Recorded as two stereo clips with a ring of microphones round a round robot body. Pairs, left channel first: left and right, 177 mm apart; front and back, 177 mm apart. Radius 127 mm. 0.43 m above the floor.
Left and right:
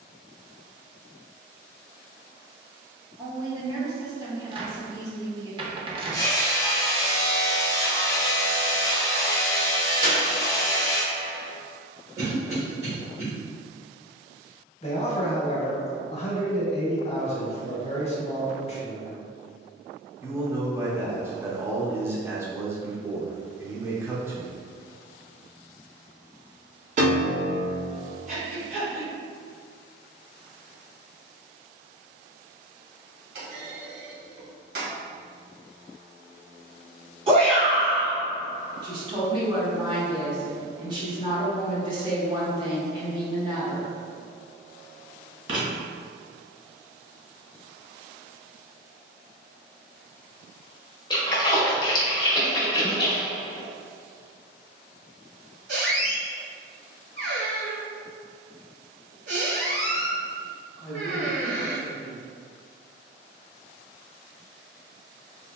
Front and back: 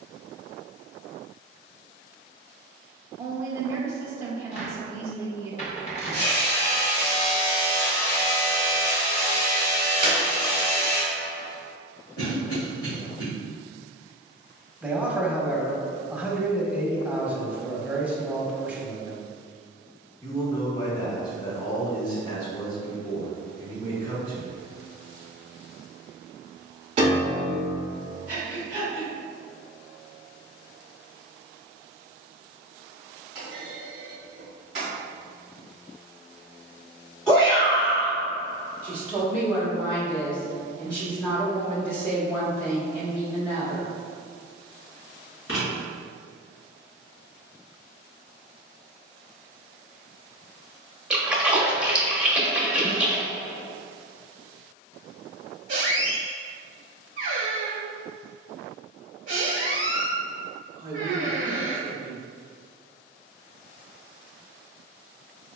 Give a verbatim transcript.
Only the nervous system cannot so easily be affected. They offer, however, one hundred eighty thousand for a very small portion of them. You will know by that that all is as was before, and you may come to me. She's told me what her mind is, and she's not a woman to say one thing and mean another.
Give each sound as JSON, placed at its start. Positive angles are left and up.
{"t": 3.2, "sound": "a woman speaking", "azimuth_deg": -125, "distance_m": 1.0}
{"t": 4.5, "sound": "a cupboard door", "azimuth_deg": -40, "distance_m": 0.8}
{"t": 6.1, "sound": "hammering", "azimuth_deg": 25, "distance_m": 1.4}
{"t": 10.0, "sound": "a clap", "azimuth_deg": -145, "distance_m": 1.1}
{"t": 12.2, "sound": "a cough", "azimuth_deg": -45, "distance_m": 1.8}
{"t": 14.8, "sound": "a man speaking", "azimuth_deg": 100, "distance_m": 0.9}
{"t": 20.2, "sound": "a man speaking", "azimuth_deg": -35, "distance_m": 0.9}
{"t": 27.0, "sound": "a piano", "azimuth_deg": -130, "distance_m": 0.7}
{"t": 28.3, "sound": "breathing", "azimuth_deg": -105, "distance_m": 1.7}
{"t": 33.4, "sound": "a clunk", "azimuth_deg": -95, "distance_m": 1.9}
{"t": 37.3, "sound": "a shout", "azimuth_deg": -85, "distance_m": 1.2}
{"t": 38.8, "sound": "a woman speaking", "azimuth_deg": -75, "distance_m": 1.3}
{"t": 45.5, "sound": "writing", "azimuth_deg": -45, "distance_m": 1.9}
{"t": 51.1, "sound": "a splash", "azimuth_deg": 105, "distance_m": 0.9}
{"t": 55.7, "sound": "a squeak", "azimuth_deg": -125, "distance_m": 0.9}
{"t": 60.8, "sound": "a woman speaking", "azimuth_deg": 175, "distance_m": 0.8}